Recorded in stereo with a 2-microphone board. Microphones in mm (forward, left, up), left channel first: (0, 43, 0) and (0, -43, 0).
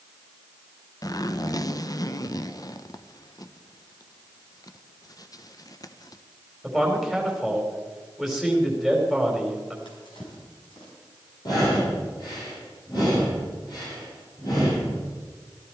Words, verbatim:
Upon the catafalque was seen the dead body of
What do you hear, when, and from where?
1.0 s a zipper: 50° left (ahead or behind), 0.7 m
6.6 s a man speaking: centre (ahead or behind), 4 m
9.8 s a drawer: 80° left, 4.5 m
11.4 s breathing: 55° left (ahead or behind), 6.5 m